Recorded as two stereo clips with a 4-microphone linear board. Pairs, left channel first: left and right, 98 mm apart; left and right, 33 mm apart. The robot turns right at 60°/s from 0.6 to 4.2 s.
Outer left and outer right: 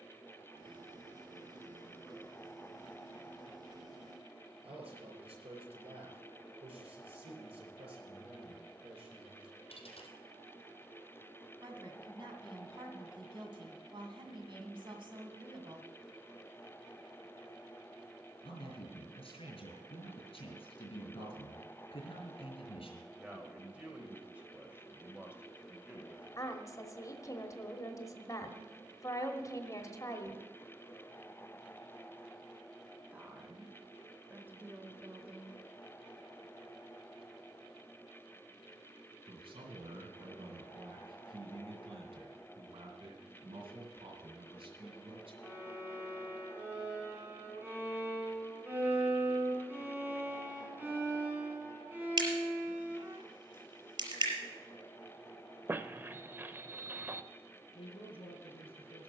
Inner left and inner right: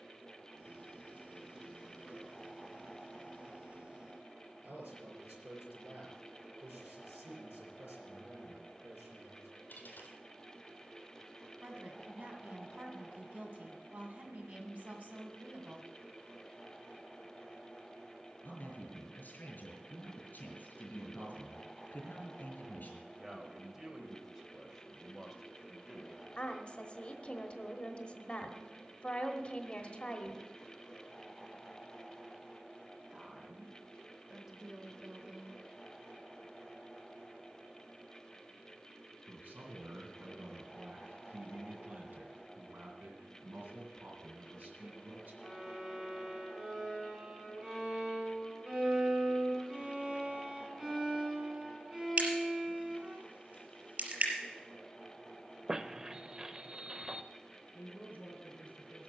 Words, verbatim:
Ellisfeld was first to bat, where she succeeded, suppressing the runner as she left. Frederick could not feel pardonably guilty, while Henry made himself so agreeable. Unluckily, the stranger did not get a chance to do a golfing could not make any permission. Now, in dealing with this question, you must forgive me. I, says he, King O'Toole, you're a decent man, for I only came here to try you. God, that dear building. From somewhere held on a black, convenient lantern, a rapid, muffled popping of distant notes. We will drop the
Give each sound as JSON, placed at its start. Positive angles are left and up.
{"t": 4.6, "sound": "a man speaking", "side_deg": -75, "distance_m": 5.5}
{"t": 9.7, "sound": "a dropped coin", "side_deg": 75, "distance_m": 1.8}
{"t": 11.6, "sound": "a woman speaking", "side_deg": -55, "distance_m": 2.0}
{"t": 18.4, "sound": "a man speaking", "side_deg": 65, "distance_m": 4.0}
{"t": 23.2, "sound": "a man speaking", "side_deg": -15, "distance_m": 1.7}
{"t": 26.4, "sound": "a woman speaking", "side_deg": 35, "distance_m": 1.2}
{"t": 33.1, "sound": "a woman speaking", "side_deg": -20, "distance_m": 1.0}
{"t": 39.3, "sound": "a man speaking", "side_deg": -65, "distance_m": 2.5}
{"t": 45.4, "sound": "a violin", "side_deg": -20, "distance_m": 2.5}
{"t": 52.2, "sound": "a crack", "side_deg": -55, "distance_m": 4.5}
{"t": 55.7, "sound": "a squeak", "side_deg": -20, "distance_m": 0.5}
{"t": 57.7, "sound": "a man speaking", "side_deg": 65, "distance_m": 4.0}